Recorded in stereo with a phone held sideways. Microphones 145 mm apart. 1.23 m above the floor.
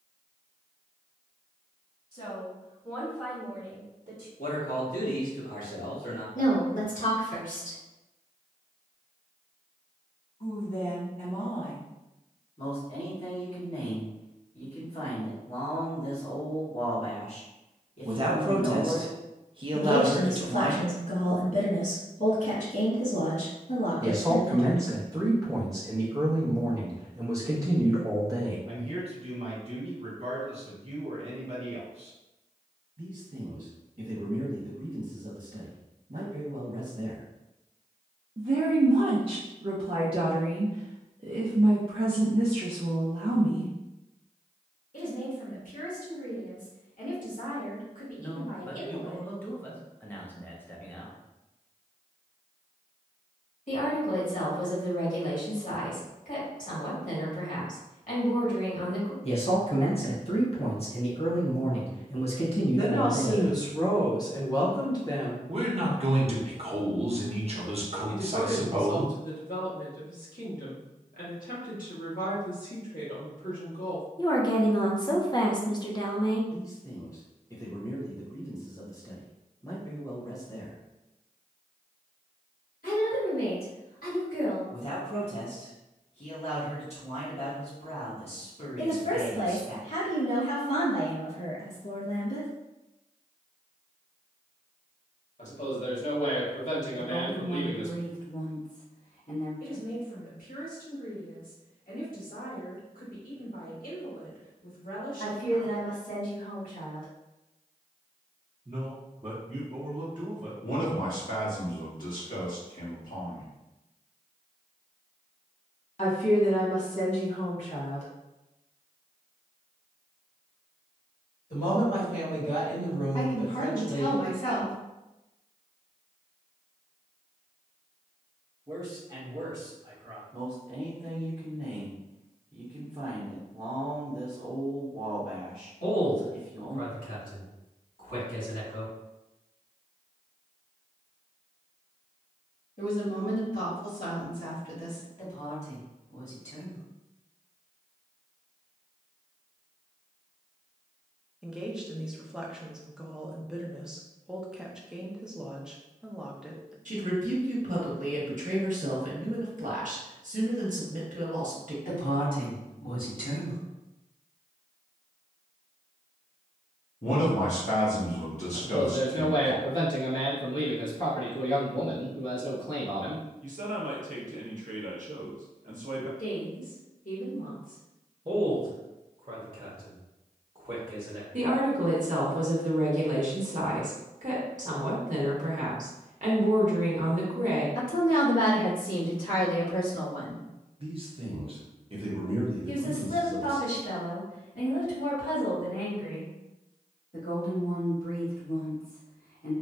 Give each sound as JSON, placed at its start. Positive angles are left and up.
{"t": 2.1, "sound": "a woman speaking", "side_deg": 45, "distance_m": 1.4}
{"t": 4.4, "sound": "a man speaking", "side_deg": 70, "distance_m": 1.4}
{"t": 6.3, "sound": "a woman speaking", "side_deg": 65, "distance_m": 1.6}
{"t": 10.4, "sound": "a woman speaking", "side_deg": 55, "distance_m": 1.0}
{"t": 12.6, "sound": "a man speaking", "side_deg": 50, "distance_m": 1.7}
{"t": 18.1, "sound": "a man speaking", "side_deg": -35, "distance_m": 0.6}
{"t": 19.7, "sound": "a woman speaking", "side_deg": 55, "distance_m": 1.8}
{"t": 24.0, "sound": "a man speaking", "side_deg": -20, "distance_m": 0.7}
{"t": 28.7, "sound": "a man speaking", "side_deg": -45, "distance_m": 1.2}
{"t": 33.0, "sound": "a man speaking", "side_deg": -60, "distance_m": 1.2}
{"t": 38.4, "sound": "a woman speaking", "side_deg": -40, "distance_m": 0.5}
{"t": 44.9, "sound": "a woman speaking", "side_deg": 65, "distance_m": 1.4}
{"t": 48.2, "sound": "a man speaking", "side_deg": 15, "distance_m": 0.7}
{"t": 53.7, "sound": "a woman speaking", "side_deg": 60, "distance_m": 1.7}
{"t": 59.2, "sound": "a man speaking", "side_deg": 45, "distance_m": 1.1}
{"t": 62.8, "sound": "a woman speaking", "side_deg": 25, "distance_m": 0.8}
{"t": 65.5, "sound": "a man speaking", "side_deg": -45, "distance_m": 0.8}
{"t": 68.1, "sound": "a woman speaking", "side_deg": 70, "distance_m": 1.4}
{"t": 74.2, "sound": "a woman speaking", "side_deg": 30, "distance_m": 0.6}
{"t": 76.5, "sound": "a man speaking", "side_deg": 20, "distance_m": 0.9}
{"t": 82.8, "sound": "a woman speaking", "side_deg": 80, "distance_m": 1.8}
{"t": 84.7, "sound": "a man speaking", "side_deg": 45, "distance_m": 0.9}
{"t": 88.8, "sound": "a woman speaking", "side_deg": 50, "distance_m": 1.4}
{"t": 95.4, "sound": "a man speaking", "side_deg": 55, "distance_m": 1.4}
{"t": 97.0, "sound": "a woman speaking", "side_deg": 60, "distance_m": 1.0}
{"t": 99.6, "sound": "a woman speaking", "side_deg": 75, "distance_m": 1.5}
{"t": 105.2, "sound": "a woman speaking", "side_deg": 70, "distance_m": 1.9}
{"t": 108.7, "sound": "a man speaking", "side_deg": -35, "distance_m": 0.8}
{"t": 110.6, "sound": "a man speaking", "side_deg": 70, "distance_m": 1.4}
{"t": 116.0, "sound": "a woman speaking", "side_deg": 50, "distance_m": 1.5}
{"t": 121.5, "sound": "a woman speaking", "side_deg": 70, "distance_m": 1.7}
{"t": 123.1, "sound": "a woman speaking", "side_deg": 40, "distance_m": 1.4}
{"t": 128.7, "sound": "a man speaking", "side_deg": -30, "distance_m": 0.9}
{"t": 130.3, "sound": "a man speaking", "side_deg": -30, "distance_m": 0.9}
{"t": 135.8, "sound": "a man speaking", "side_deg": 75, "distance_m": 1.8}
{"t": 142.8, "sound": "a woman speaking", "side_deg": 70, "distance_m": 1.8}
{"t": 145.2, "sound": "a woman speaking", "side_deg": 55, "distance_m": 1.7}
{"t": 151.4, "sound": "a woman speaking", "side_deg": -5, "distance_m": 0.5}
{"t": 156.8, "sound": "a woman speaking", "side_deg": -60, "distance_m": 1.0}
{"t": 161.8, "sound": "a woman speaking", "side_deg": 70, "distance_m": 1.3}
{"t": 167.0, "sound": "a man speaking", "side_deg": 50, "distance_m": 0.9}
{"t": 168.5, "sound": "a man speaking", "side_deg": 35, "distance_m": 1.1}
{"t": 173.4, "sound": "a man speaking", "side_deg": -60, "distance_m": 1.0}
{"t": 176.2, "sound": "a woman speaking", "side_deg": 65, "distance_m": 1.3}
{"t": 178.2, "sound": "a man speaking", "side_deg": -40, "distance_m": 0.7}
{"t": 181.3, "sound": "a woman speaking", "side_deg": -60, "distance_m": 0.9}
{"t": 187.8, "sound": "a woman speaking", "side_deg": 70, "distance_m": 1.4}
{"t": 190.8, "sound": "a man speaking", "side_deg": -40, "distance_m": 0.8}
{"t": 192.7, "sound": "a woman speaking", "side_deg": 70, "distance_m": 1.9}
{"t": 197.1, "sound": "a woman speaking", "side_deg": 85, "distance_m": 1.5}